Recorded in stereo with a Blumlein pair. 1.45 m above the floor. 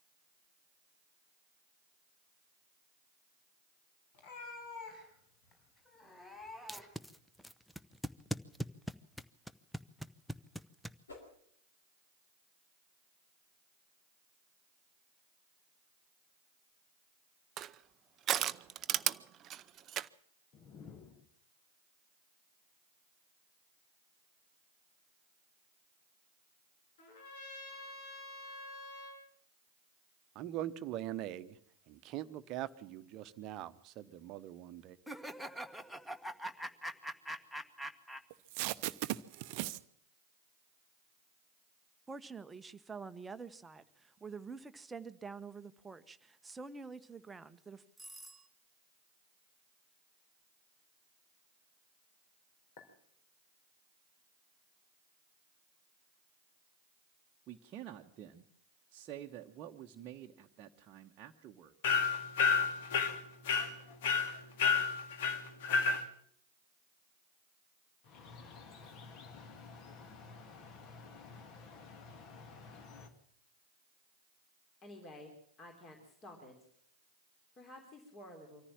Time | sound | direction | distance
4.1 | a cat meowing | 50° left | 6 m
6.7 | tape being pulled | 5° left | 0.7 m
11.1 | a whoosh | 70° left | 5 m
17.6 | crushing | 30° right | 0.6 m
20.5 | a whoosh | 30° left | 1.3 m
27.0 | a trumpet | 55° left | 6.5 m
30.4 | a man speaking | 35° right | 1.0 m
35.1 | laughter | 5° left | 1.7 m
38.3 | tape being pulled | 45° right | 0.7 m
42.1 | a woman speaking | 10° right | 1.0 m
48.0 | a doorbell | 5° right | 4.5 m
52.8 | a clink | 45° left | 4 m
57.5 | a man speaking | 35° right | 1.1 m
61.8 | hammering | 55° left | 2 m
68.0 | a bird | 35° left | 2.5 m
74.8 | a woman speaking | 25° left | 3.5 m